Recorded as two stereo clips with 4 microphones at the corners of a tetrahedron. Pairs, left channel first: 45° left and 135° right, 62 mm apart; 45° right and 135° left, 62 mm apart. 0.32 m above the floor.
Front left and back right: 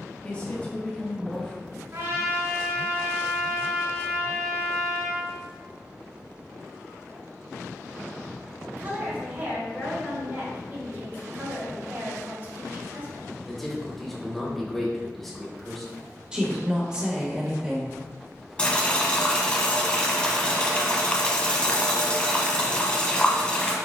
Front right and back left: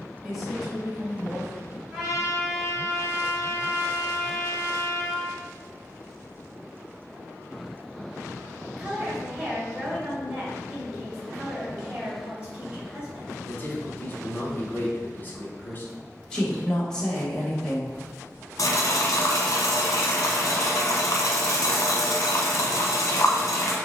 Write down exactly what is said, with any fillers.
Basically, it's really becoming more. Color of the hair growing on the neck indicates the color of the hair of one's future husband. The difficulties will not be great with this great person. She did not say anything.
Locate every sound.
0.2 s a woman speaking: 50° left, 1.4 m
1.9 s a trumpet: 145° right, 1.6 m
8.8 s a woman speaking: 160° right, 1.8 m
13.5 s a man speaking: 45° right, 1.0 m
16.3 s a woman speaking: 90° right, 0.8 m
18.6 s boiling: 25° right, 1.1 m